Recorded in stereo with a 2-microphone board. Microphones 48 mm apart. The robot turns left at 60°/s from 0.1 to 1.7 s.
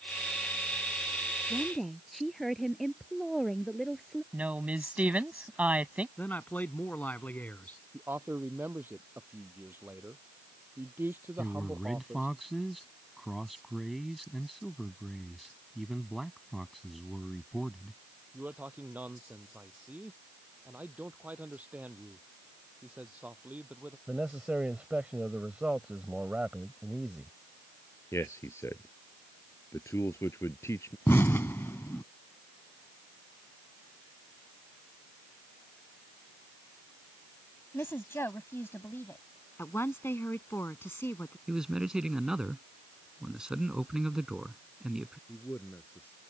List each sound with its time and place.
1.5 s a woman speaking: 10° right (ahead or behind); by 4.2 s centre (ahead or behind)
4.3 s a woman speaking: 30° right (ahead or behind)
6.2 s a man speaking: 35° left (ahead or behind)
7.9 s a man speaking: 50° right (ahead or behind)
11.4 s a man speaking: 5° right (ahead or behind)
18.3 s a man speaking: 35° right (ahead or behind)
24.1 s a man speaking: 30° right (ahead or behind)
28.1 s a man speaking: 80° left
31.1 s an explosion: 65° left (ahead or behind)
37.7 s a woman speaking: 60° left (ahead or behind)
39.6 s a woman speaking: 55° left (ahead or behind)
41.5 s a man speaking: 15° right (ahead or behind)
45.3 s a man speaking: 45° left (ahead or behind)